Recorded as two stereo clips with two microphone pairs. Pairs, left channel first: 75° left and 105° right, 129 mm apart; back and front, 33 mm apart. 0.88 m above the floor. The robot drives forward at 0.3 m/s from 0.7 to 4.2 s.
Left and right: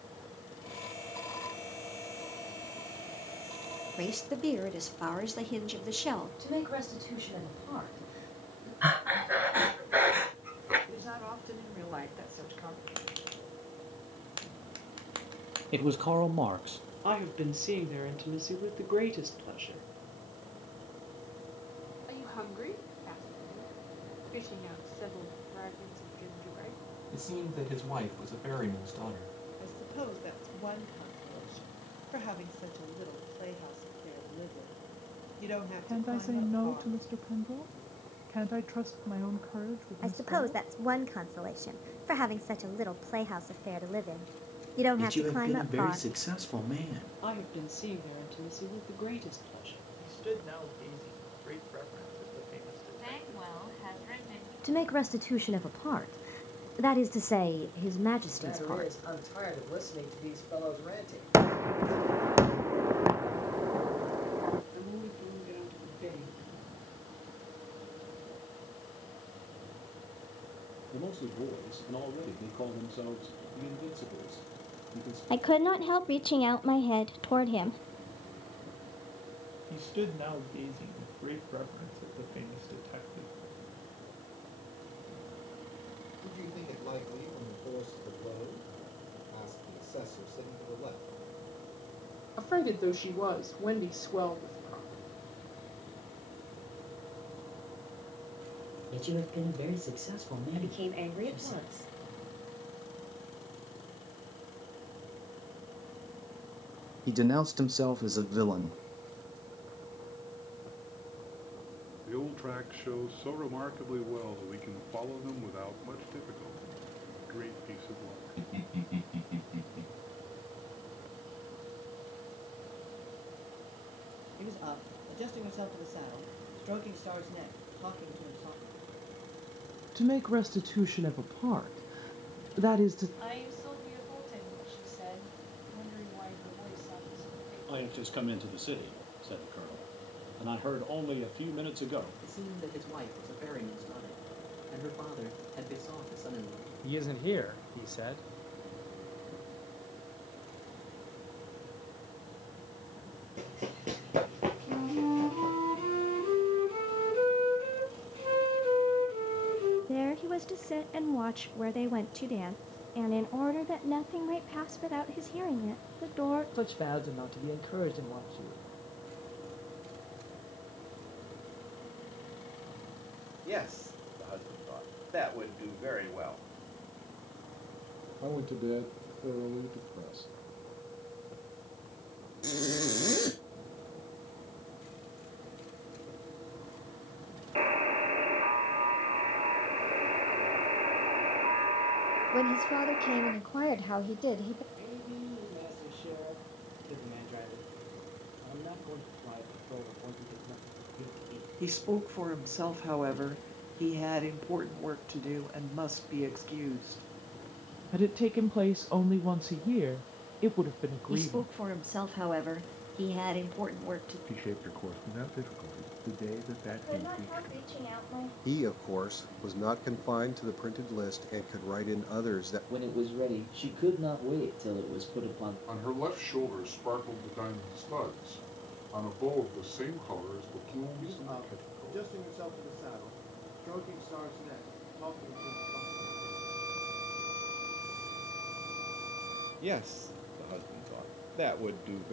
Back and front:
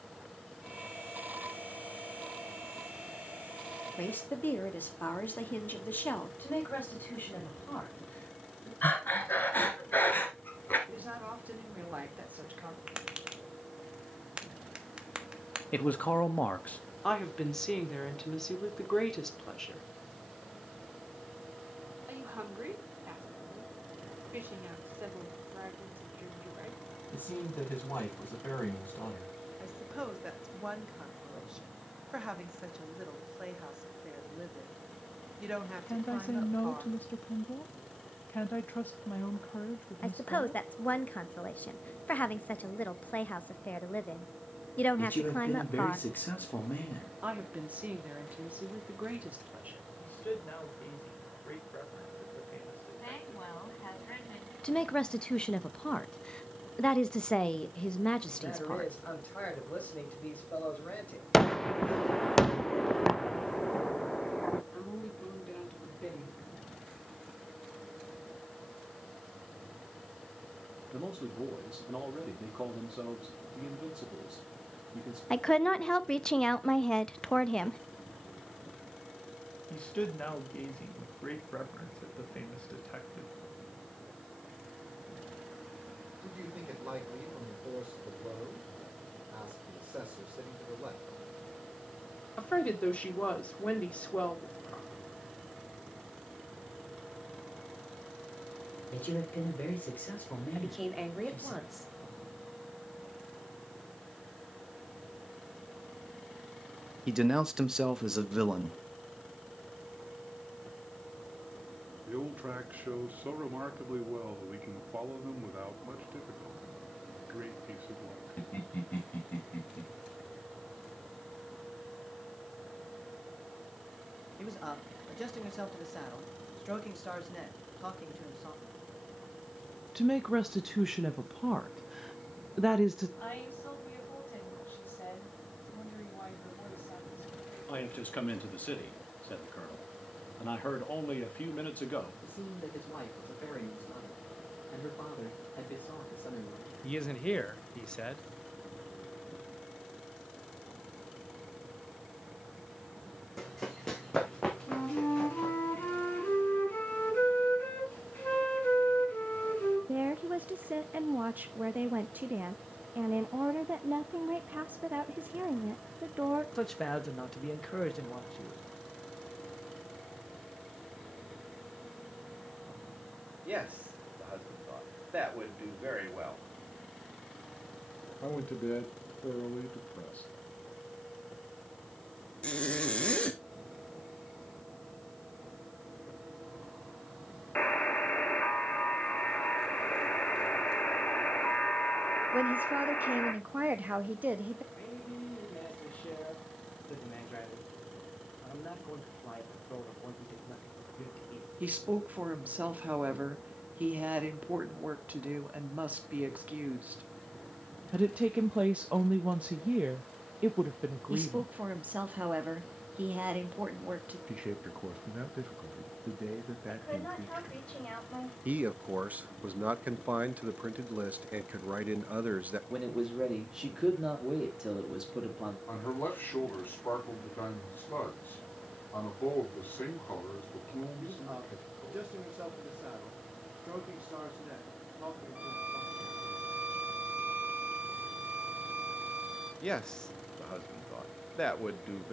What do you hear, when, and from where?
4.0 s a woman speaking: 165° left, 1.4 m
6.4 s a woman speaking: 170° right, 5 m
8.8 s breathing: straight behind, 1.9 m
10.9 s a woman speaking: 35° right, 2.5 m
12.9 s tapping: 60° right, 1.2 m
15.7 s a man speaking: 140° right, 1.1 m
17.0 s a woman speaking: 100° right, 2 m
22.1 s a woman speaking: 5° left, 2 m
27.1 s a man speaking: 155° left, 5.5 m
29.6 s a woman speaking: 70° left, 1.5 m
35.9 s a woman speaking: 175° right, 0.9 m
40.0 s a woman speaking: 170° right, 0.7 m
45.0 s a man speaking: 165° left, 2.5 m
47.2 s a woman speaking: 40° left, 2.0 m
50.0 s a man speaking: 165° left, 3 m
53.0 s a woman speaking: 160° left, 6.5 m
54.6 s a woman speaking: 135° left, 0.7 m
58.3 s a man speaking: 140° left, 3.5 m
61.3 s a gunshot: 110° right, 0.5 m
64.7 s a woman speaking: 110° right, 5 m
70.9 s a man speaking: 70° left, 1.9 m
75.3 s a woman speaking: 115° left, 0.6 m
79.7 s a man speaking: 130° right, 1.6 m
86.2 s a man speaking: 45° left, 3 m
92.4 s a woman speaking: 135° left, 2.0 m
98.9 s a man speaking: 145° right, 4 m
100.5 s a woman speaking: 85° right, 1.7 m
107.1 s a man speaking: 65° right, 0.9 m
112.1 s a man speaking: 30° right, 1.8 m
118.4 s laughter: 145° right, 4 m
124.4 s a man speaking: 90° right, 1.8 m
129.9 s a woman speaking: 70° right, 0.7 m
133.2 s a woman speaking: 160° left, 6 m
137.7 s a man speaking: 150° right, 1.8 m
142.2 s a man speaking: 165° left, 5.5 m
146.8 s a man speaking: 125° left, 0.8 m
153.4 s running footsteps: 95° right, 2.5 m; by 155.5 s 125° right, 3 m
154.7 s a flute: 155° right, 4 m
159.9 s a woman speaking: 15° right, 0.6 m
166.6 s a man speaking: 110° left, 1.2 m
173.4 s a man speaking: 40° right, 4 m
178.2 s a man speaking: 145° right, 1.6 m
182.4 s a zipper: 130° left, 1.2 m
187.6 s a buzzer: 140° right, 1.9 m
192.3 s a woman speaking: 25° left, 1.2 m
194.7 s a man speaking: 140° right, 2.5 m
201.6 s a woman speaking: 35° right, 1.6 m
207.9 s a woman speaking: 35° right, 0.6 m
211.1 s a woman speaking: 30° right, 1.6 m
214.3 s a man speaking: 5° left, 0.8 m
216.7 s a woman speaking: 130° left, 4.5 m
218.4 s a man speaking: 20° left, 0.6 m
222.7 s a man speaking: 65° right, 1.7 m
225.7 s a man speaking: 170° left, 5.5 m
231.0 s a man speaking: 40° right, 2.5 m
235.3 s a violin: 45° right, 3 m
239.6 s a man speaking: 110° right, 0.7 m